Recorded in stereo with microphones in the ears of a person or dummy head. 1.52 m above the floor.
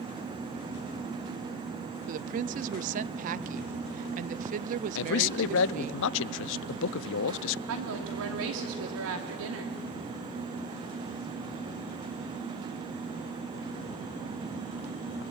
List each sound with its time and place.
2.1 s a woman speaking: 40° right (ahead or behind), 0.5 m
5.0 s a man speaking: 60° left (ahead or behind), 0.6 m
7.7 s a woman speaking: 75° right (ahead or behind), 2.5 m